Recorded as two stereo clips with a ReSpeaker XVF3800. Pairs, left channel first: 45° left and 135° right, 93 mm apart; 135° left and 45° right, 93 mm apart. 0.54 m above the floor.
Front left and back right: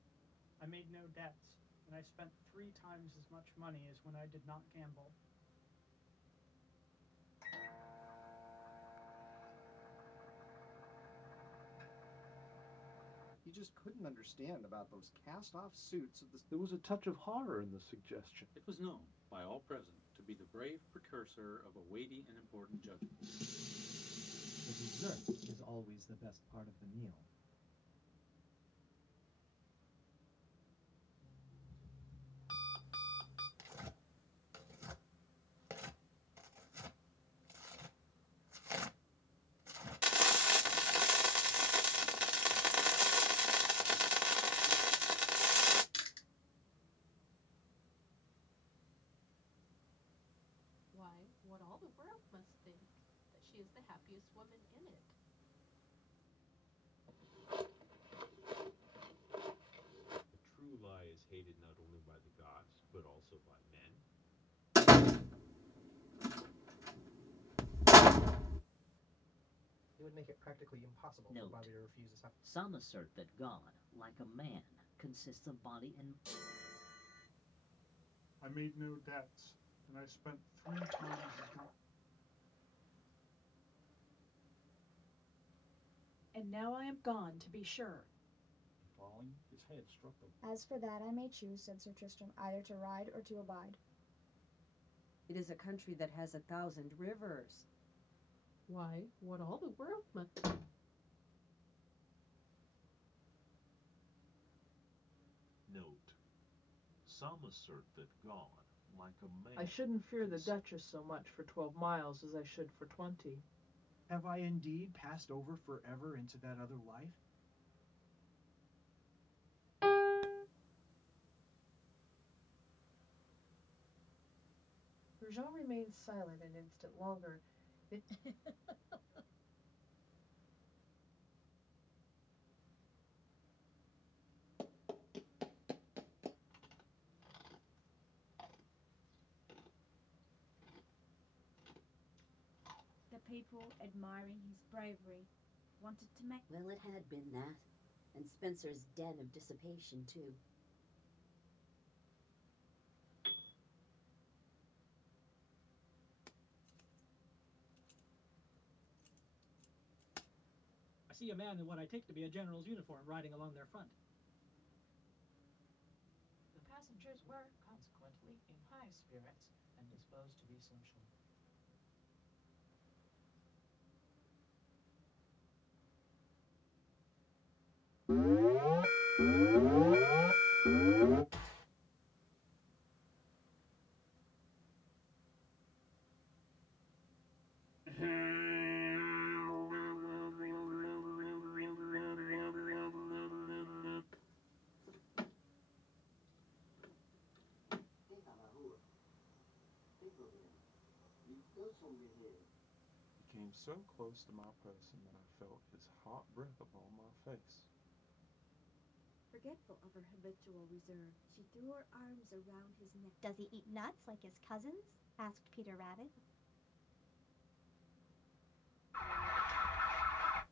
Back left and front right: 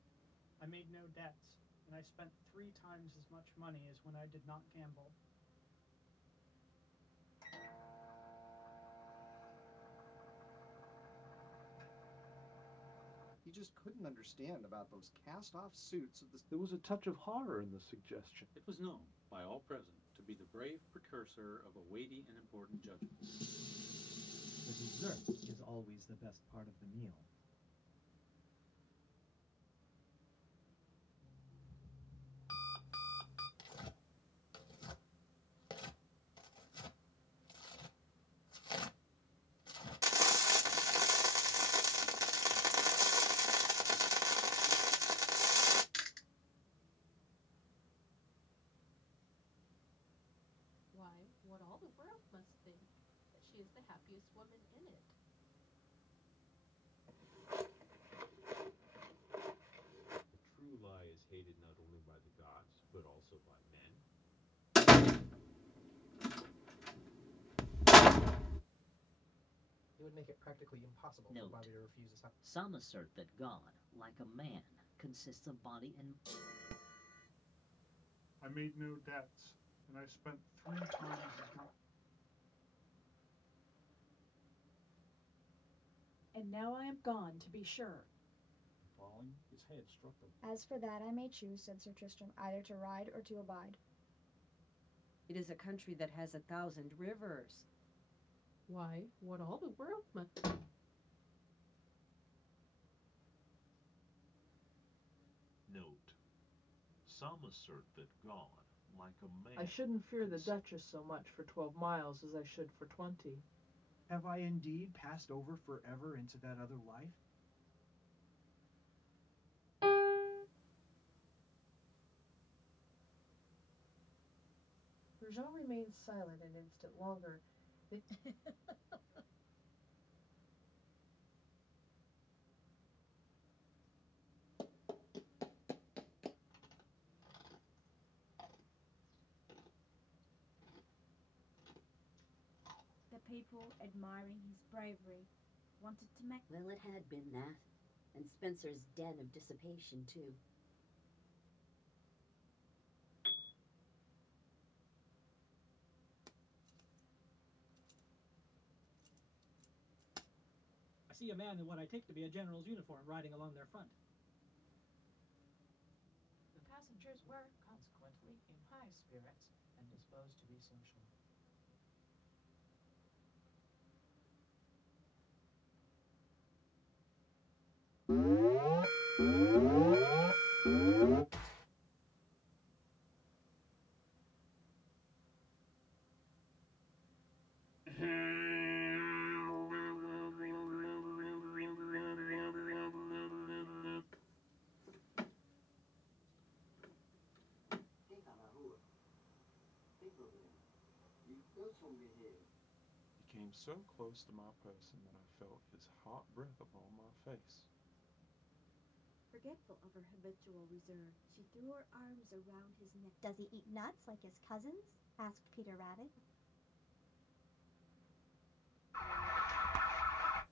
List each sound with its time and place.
0.6 s a man speaking: 160° left, 1.8 m
7.4 s a microwave: 105° left, 1.4 m
13.4 s a man speaking: 50° left, 0.8 m
16.5 s a man speaking: 95° right, 0.7 m
18.6 s a man speaking: 85° right, 1.0 m
22.7 s dishes clattering: 145° left, 0.6 m
24.7 s a man speaking: 165° right, 2 m
31.2 s an alarm clock: 85° left, 1.1 m
33.6 s tearing paper: 165° left, 0.6 m
40.0 s frying: 70° right, 0.8 m
45.9 s chewing: 50° left, 0.9 m
50.9 s a woman speaking: 145° left, 2 m
57.1 s a drawer: 105° right, 0.6 m
60.3 s a man speaking: 135° left, 2 m
64.8 s a door slam: 140° right, 0.6 m
70.0 s a man speaking: 175° left, 1.8 m
71.3 s a man speaking: 40° left, 0.6 m
76.2 s a chime: 150° left, 0.8 m
78.4 s a man speaking: 70° left, 1.5 m
80.7 s a splash: 140° left, 2.0 m
86.3 s a woman speaking: 135° left, 1.5 m
88.8 s a man speaking: 155° left, 1.8 m
90.4 s a woman speaking: 115° right, 0.8 m
95.3 s a woman speaking: 60° left, 0.7 m
98.7 s a woman speaking: 25° left, 1.0 m
100.4 s a door slam: 170° left, 1.3 m
105.7 s a man speaking: 155° right, 1.3 m
109.6 s a woman speaking: 90° right, 0.8 m
114.1 s a man speaking: 175° left, 1.2 m
119.8 s a piano: 50° right, 1.0 m
125.2 s a woman speaking: 135° left, 1.7 m
128.1 s a giggle: 85° left, 0.6 m
134.6 s running footsteps: 120° left, 0.9 m; by 136.4 s 130° right, 0.6 m
136.5 s chewing: 120° left, 1.7 m
143.1 s a woman speaking: 165° left, 0.8 m
146.5 s a woman speaking: 170° right, 1.2 m
153.2 s a piano: 100° left, 0.8 m
156.3 s keys jangling: 20° right, 0.5 m
161.1 s a man speaking: 75° right, 1.4 m
166.5 s a woman speaking: 135° left, 1.8 m
178.1 s an alarm: 160° left, 1.5 m
181.3 s a gunshot: straight behind, 1.6 m
187.9 s singing: 145° right, 1.5 m
194.1 s a drawer: 85° left, 0.9 m
198.1 s a man speaking: 50° left, 1.3 m
203.2 s a man speaking: 135° right, 1.0 m
209.3 s a woman speaking: straight ahead, 0.9 m
213.2 s a woman speaking: 125° left, 0.8 m
218.9 s an alarm: 95° left, 0.8 m